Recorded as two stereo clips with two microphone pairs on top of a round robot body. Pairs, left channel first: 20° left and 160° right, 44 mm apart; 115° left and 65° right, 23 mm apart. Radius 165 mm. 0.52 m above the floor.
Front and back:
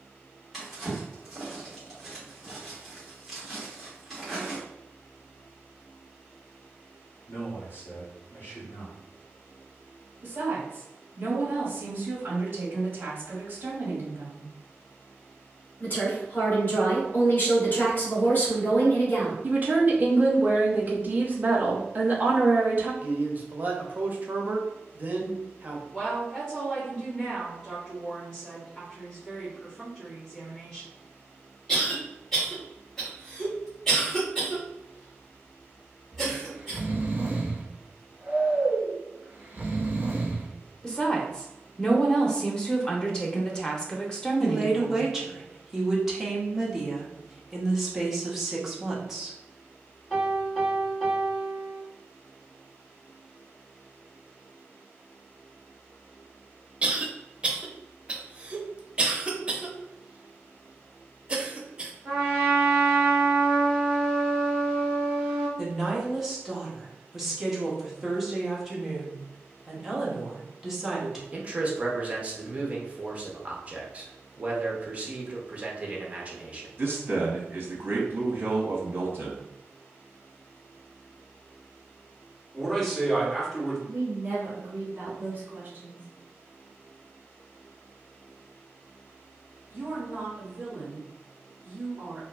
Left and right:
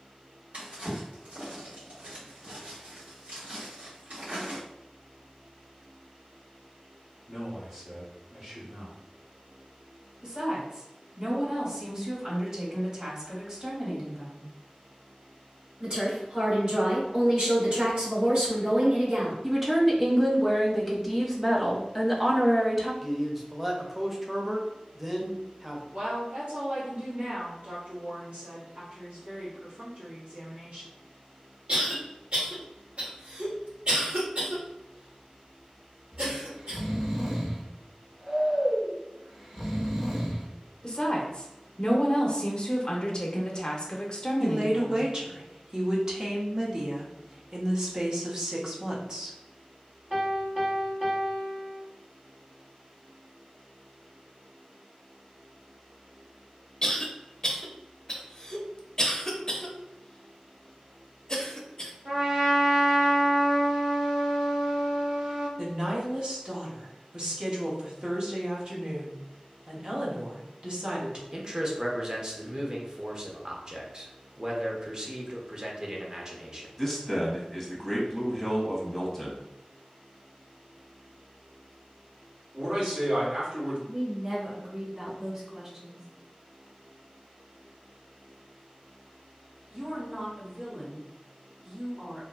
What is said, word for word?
No, I said, I should not. Besides, no one else seems to have undertaken the task of exterminating them. The turf, hard and dry, only showed the tracks of a horse when going in a gallop. He returned to England wearing the Khedive's medal and the honorary tuck. Gideon Spilett approached Herbert, then how? Well, that's all I can do now, Doctor Warren said after his very perfunctory examination. Besides, no one else seems to have undertaken the task of exterminating. He laid a wager he would tame Medea in the space of six months. The Nihilist's daughter was scheduled for Thursday afternoon, and Eleanor decided to. Interest represents the moving force of objects, whether perceived or presented in imagination. This, then, is the great blue hill of Milton. What I say I afterward... We never agreed about those questions. You are not a villain. You are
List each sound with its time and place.
0.5 s a drawer: 70° right, 1.6 m
7.3 s a man speaking: 10° right, 2.0 m
10.2 s a woman speaking: 120° right, 1.6 m
15.8 s a woman speaking: 20° right, 1.6 m
19.4 s a woman speaking: 140° right, 1.2 m
23.0 s a man speaking: 150° right, 0.8 m
25.9 s a woman speaking: 60° right, 1.4 m
31.7 s a cough: 55° right, 1.8 m
36.1 s snoring: 130° right, 1.6 m
40.8 s a woman speaking: 80° left, 0.7 m
44.4 s a woman speaking: 75° right, 1.1 m
50.1 s a piano: 55° right, 1.9 m
56.8 s a cough: 150° left, 0.7 m
62.0 s a trumpet: 90° right, 0.7 m
65.6 s a woman speaking: 75° right, 1.2 m
71.3 s a man speaking: 110° right, 1.0 m
76.8 s a man speaking: 145° right, 1.1 m
82.5 s a man speaking: 60° right, 2.0 m
83.9 s a woman speaking: 125° right, 2.0 m
89.7 s a woman speaking: 120° right, 1.7 m